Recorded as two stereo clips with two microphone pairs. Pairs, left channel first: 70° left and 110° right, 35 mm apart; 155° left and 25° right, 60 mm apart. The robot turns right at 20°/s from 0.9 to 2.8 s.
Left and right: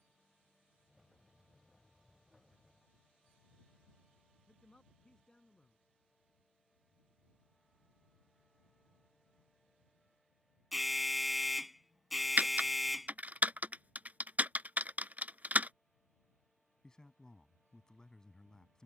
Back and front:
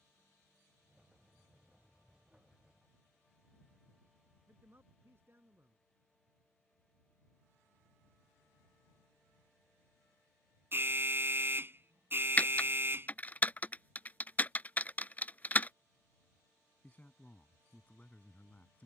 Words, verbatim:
Pick them up a piece down the road. She sat long, with the letters in her lap.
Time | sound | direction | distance
4.5 | a man speaking | 10° left | ?
10.7 | an alarm | 20° right | ?
12.4 | typing on a keyboard | 145° right | ?
16.8 | a man speaking | 120° left | ?